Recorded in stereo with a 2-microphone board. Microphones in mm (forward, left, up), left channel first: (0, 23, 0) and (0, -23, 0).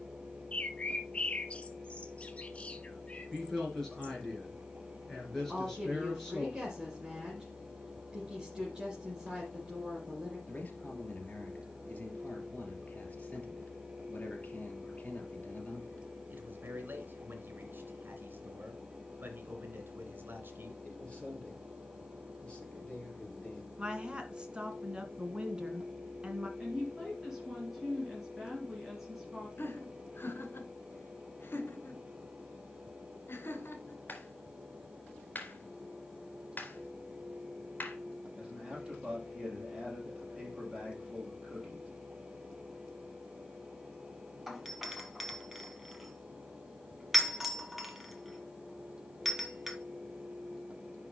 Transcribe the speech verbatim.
He felt as I did, and this I'll despair of soul. I'll give you three guesses, Madge. I think he stood just inside the door of the living room. The race problem in America is in part one of caste sentiment. Whatever can or cannot be done about it. It was very late when he reached Hattie's door, but he opened it with his latchkey. It was Sunday, the second day of his day. My hat stopping up the window, and my and he played this one tune as badly as his father. As an afterthought, he had added a paper bag full of cookies.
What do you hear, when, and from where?
0.5 s a bird: 25° left (ahead or behind), 0.9 m
3.3 s a man speaking: 10° left (ahead or behind), 3.5 m
5.5 s a woman speaking: 15° right (ahead or behind), 3.5 m
10.5 s a man speaking: 30° left (ahead or behind), 3 m
16.3 s a man speaking: 50° right (ahead or behind), 2 m
20.8 s a man speaking: 25° left (ahead or behind), 4.5 m
23.8 s a woman speaking: 20° right (ahead or behind), 1.9 m
26.6 s a woman speaking: 5° right (ahead or behind), 2.5 m
29.6 s laughter: 55° left (ahead or behind), 2 m
34.1 s a clap: 40° left (ahead or behind), 2.5 m
38.4 s a man speaking: 10° right (ahead or behind), 4.5 m
44.5 s a doorbell: 5° right (ahead or behind), 1.6 m